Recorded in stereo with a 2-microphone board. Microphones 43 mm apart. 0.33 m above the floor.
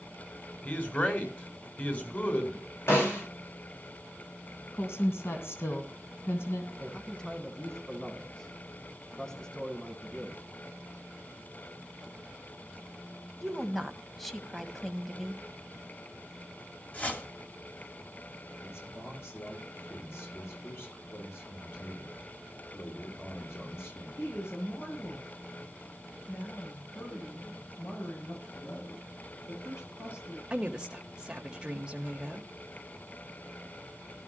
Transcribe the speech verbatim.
He is great. He is good. Coulson sat still, penitent. A happy time of youth for lovers. Thus the story might begin. You will not, she cried, clinging to me. As fox-like fits his first place on the table, folded arms on his sleeve. He is a marvel. Now, hurrying, muttering up the road. The first cluster. I knew the stuff savage dreams are made of.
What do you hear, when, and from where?
0.6 s a man speaking: 40° left (ahead or behind), 3.5 m
2.9 s a snare drum: 70° left (ahead or behind), 6.5 m
4.7 s a woman speaking: 70° left (ahead or behind), 2.5 m
6.8 s a man speaking: 15° left (ahead or behind), 2.5 m
13.4 s a woman speaking: centre (ahead or behind), 1.7 m
16.9 s a whoosh: 35° left (ahead or behind), 2 m
18.6 s a man speaking: 60° left (ahead or behind), 7.5 m
24.2 s a woman speaking: 80° left, 7.5 m
30.5 s a woman speaking: 20° right (ahead or behind), 1.1 m